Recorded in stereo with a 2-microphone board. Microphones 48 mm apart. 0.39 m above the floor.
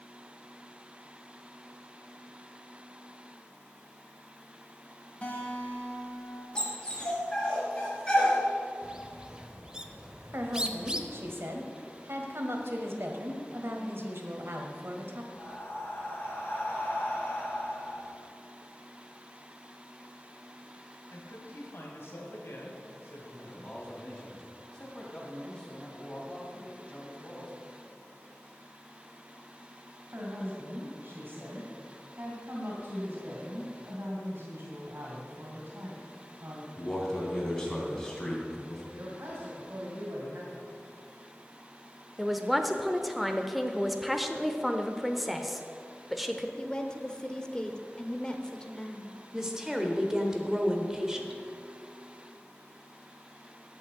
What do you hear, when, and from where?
5.2 s a guitar: 30° left (ahead or behind), 3 m
6.5 s a dog barking: 15° left (ahead or behind), 2.5 m
8.8 s a bird: 15° right (ahead or behind), 0.6 m
10.3 s a woman speaking: 55° right (ahead or behind), 1.5 m
15.3 s breathing: 40° left (ahead or behind), 1.9 m
21.1 s a man speaking: 65° left (ahead or behind), 2.0 m
23.4 s a man speaking: 25° left (ahead or behind), 3 m
30.1 s a woman speaking: 50° right (ahead or behind), 2.5 m
36.8 s a man speaking: 15° left (ahead or behind), 3 m
38.9 s a man speaking: 70° right (ahead or behind), 2 m
42.2 s a man speaking: centre (ahead or behind), 0.8 m
46.6 s a woman speaking: 20° left (ahead or behind), 0.9 m
49.3 s a woman speaking: 10° right (ahead or behind), 1.3 m